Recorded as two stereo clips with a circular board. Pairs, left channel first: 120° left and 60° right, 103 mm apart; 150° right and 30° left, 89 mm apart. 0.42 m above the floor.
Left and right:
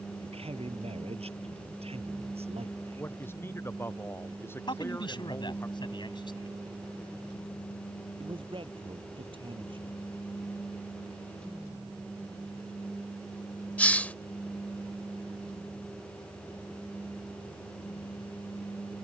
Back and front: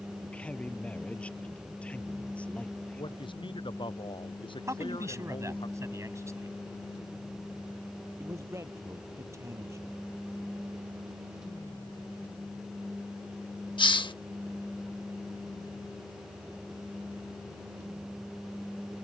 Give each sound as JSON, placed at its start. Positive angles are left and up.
{"t": 0.2, "sound": "a man speaking", "azimuth_deg": -75}
{"t": 3.0, "sound": "a man speaking", "azimuth_deg": -175}
{"t": 4.7, "sound": "a man speaking", "azimuth_deg": 85}
{"t": 8.2, "sound": "a man speaking", "azimuth_deg": -25}
{"t": 13.8, "sound": "a hiss", "azimuth_deg": -165}